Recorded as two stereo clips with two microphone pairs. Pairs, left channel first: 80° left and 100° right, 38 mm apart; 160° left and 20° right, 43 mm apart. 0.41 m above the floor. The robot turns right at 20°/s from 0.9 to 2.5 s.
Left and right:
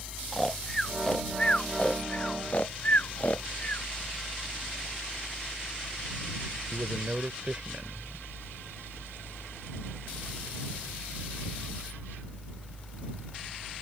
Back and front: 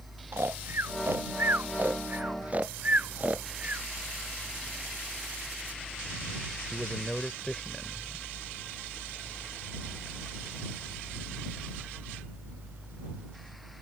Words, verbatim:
He was a noted fisherman.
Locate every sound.
0.3 s snoring: straight ahead; by 3.8 s 35° left
6.7 s a man speaking: 135° right